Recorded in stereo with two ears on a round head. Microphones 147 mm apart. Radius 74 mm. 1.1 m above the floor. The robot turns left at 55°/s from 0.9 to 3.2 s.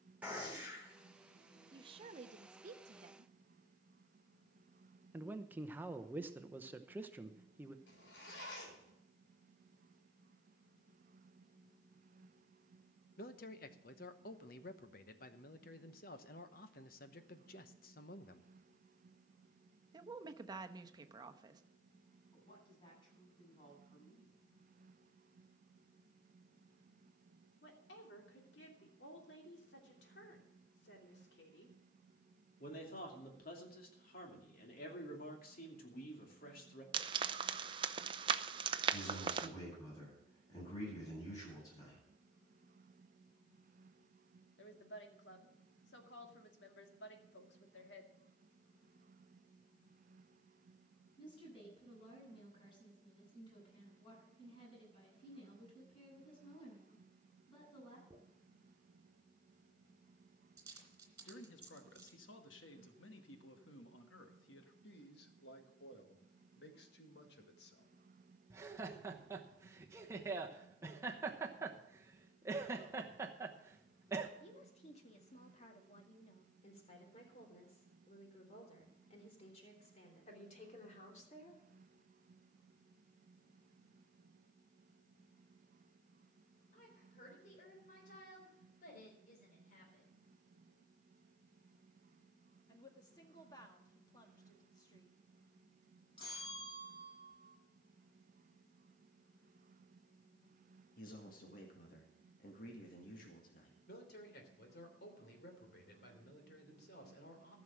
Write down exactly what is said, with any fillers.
You surely didn't speak to him. And when King Howell wist that it was Sir Tristram, he would... Military exploits are openly reprobated by the military themselves and are often the subject of jests among them. It won't make a bad newspaper office. But what does that truth involve for me? Whatever could give the old lady such a turn, said Miss Katy. When they thought in the pleasantest harmony, and every remark seemed to weave a fresh thread. He's almost awake, Mother, and greedier than usual tonight. There was the Budding Club, so called from its members budding folks with their head. Mister Bate put a large male carcinosinus into a pan of water inhabited by a female which was paired with a smaller male, but the latter... During his progress, he saw the shades of many people of whom on Earth he had heard. Cheese, like oil, makes too much of itself. Yeah. You must teach me a small part of what you know. In spite of my coldness, Louis grew bolder, and his stature expanded. Have you taken a house there? I've heard of the Earth, my child, but it isn't inhabited. And with a single bound, he plunged into the street. He's almost awake, Mother, and greedier than usual tonight. Military exploits are openly reprobated by the military themselves and are often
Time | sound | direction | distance
0.2 | a gunshot | 10° right (ahead or behind) | 3.5 m
1.7 | a woman speaking | 30° right | 0.8 m
5.1 | a man speaking | 10° right (ahead or behind) | 0.8 m
7.9 | a zipper | 80° left | 4.5 m
13.2 | a man speaking | 55° left (ahead or behind) | 1.0 m
19.9 | a woman speaking | 25° right (ahead or behind) | 0.9 m
22.3 | a woman speaking | 30° left (ahead or behind) | 8 m
27.6 | a woman speaking | 80° left | 3 m
32.6 | a man speaking | 55° left (ahead or behind) | 2.5 m
36.9 | frying | 30° right (ahead or behind) | 0.6 m
38.9 | a man speaking | 20° left (ahead or behind) | 9.5 m
44.6 | a woman speaking | 80° left | 2 m
51.2 | a woman speaking | 30° left (ahead or behind) | 9.5 m
58.1 | a dropped coin | 20° right (ahead or behind) | 2.5 m
61.2 | a man speaking | 85° left | 1.3 m
64.8 | a man speaking | 70° left (ahead or behind) | 1.8 m
68.5 | laughter | 15° right (ahead or behind) | 1.0 m
74.4 | a woman speaking | 40° left (ahead or behind) | 2 m
76.6 | a woman speaking | 40° left (ahead or behind) | 4 m
80.3 | a woman speaking | 45° left (ahead or behind) | 3 m
86.7 | a woman speaking | 50° left (ahead or behind) | 4 m
92.7 | a woman speaking | 25° left (ahead or behind) | 2.0 m
96.2 | a bell | 30° left (ahead or behind) | 9 m
101.0 | a man speaking | 55° left (ahead or behind) | 2 m
103.9 | a man speaking | 70° left (ahead or behind) | 3 m